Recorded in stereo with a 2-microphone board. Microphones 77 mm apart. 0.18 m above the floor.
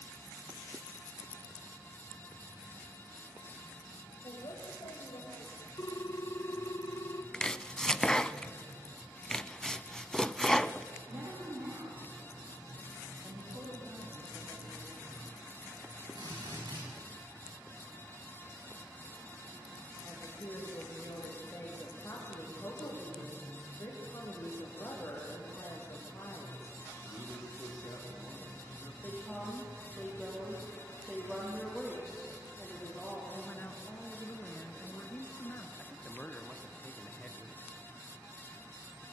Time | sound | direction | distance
4.2 | a woman speaking | 80° left | 7.5 m
5.8 | a ringtone | 45° left (ahead or behind) | 0.9 m
7.3 | chopping | 10° left (ahead or behind) | 0.5 m
11.1 | a woman speaking | 45° right (ahead or behind) | 8.5 m
16.1 | a drill | 70° right (ahead or behind) | 8 m
20.1 | a woman speaking | 35° left (ahead or behind) | 8 m
27.0 | a man speaking | 50° left (ahead or behind) | 6.5 m
29.0 | a woman speaking | 5° right (ahead or behind) | 6 m
33.3 | a woman speaking | 30° left (ahead or behind) | 2.5 m
35.8 | a man speaking | 20° left (ahead or behind) | 1.0 m